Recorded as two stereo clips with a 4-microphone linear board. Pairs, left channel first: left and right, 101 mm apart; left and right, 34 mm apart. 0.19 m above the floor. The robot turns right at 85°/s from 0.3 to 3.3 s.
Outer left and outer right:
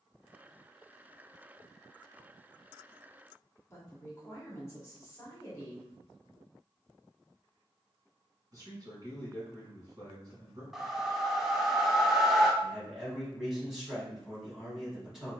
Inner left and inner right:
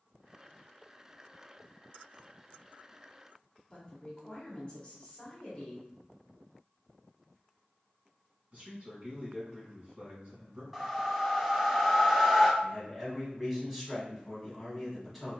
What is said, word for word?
But the requirements of society. The streets are duly decorated with flags and. I have every reason to strive for the Army of the Potomac.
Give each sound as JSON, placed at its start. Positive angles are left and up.
{"t": 3.7, "sound": "a woman speaking", "side_deg": 25, "distance_m": 1.2}
{"t": 8.5, "sound": "a man speaking", "side_deg": -40, "distance_m": 1.4}
{"t": 10.7, "sound": "a whoosh", "side_deg": -5, "distance_m": 0.6}
{"t": 12.6, "sound": "a man speaking", "side_deg": -5, "distance_m": 1.5}